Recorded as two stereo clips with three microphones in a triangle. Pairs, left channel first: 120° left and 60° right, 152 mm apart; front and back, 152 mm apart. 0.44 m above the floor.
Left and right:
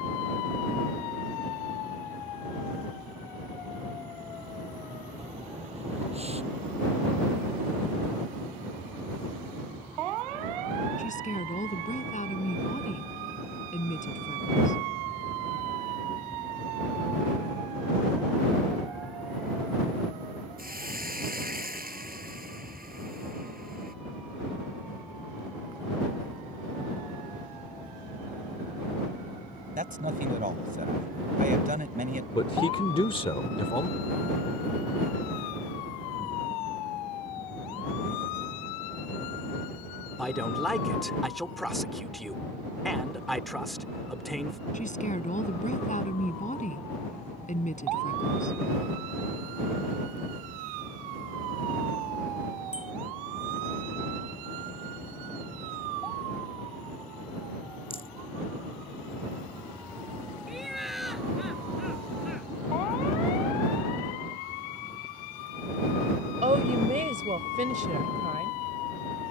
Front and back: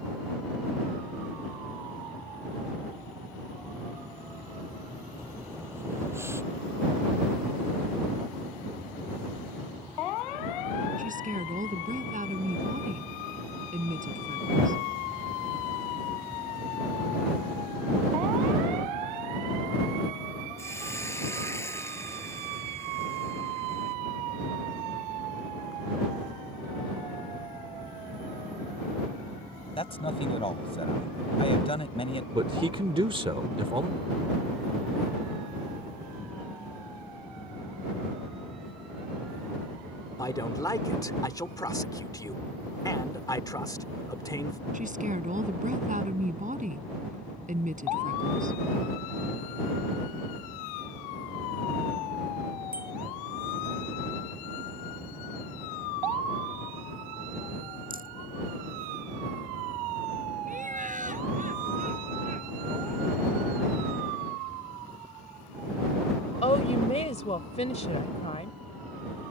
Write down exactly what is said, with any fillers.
She scared all the breath out of me body, admitted Freckles. That's nothing at all, said I. I have done it many a... But he can do so if all... I don't like it. I shall prosecute you. And, I trust, obtain... She scared all the breath out of me body, admitted Freckles. Oh, you may as well finish it, I cried.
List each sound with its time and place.
5.2 s breathing: 105° right
11.0 s a woman speaking: 155° left
20.6 s a hiss: 70° right
29.8 s a man speaking: 50° right
32.3 s a man speaking: 150° left
40.2 s a man speaking: 30° left
44.7 s a woman speaking: 150° left
52.7 s a bicycle bell: 170° left
57.9 s a rattle: 170° left
60.5 s laughter: 150° right
66.4 s a woman speaking: 35° right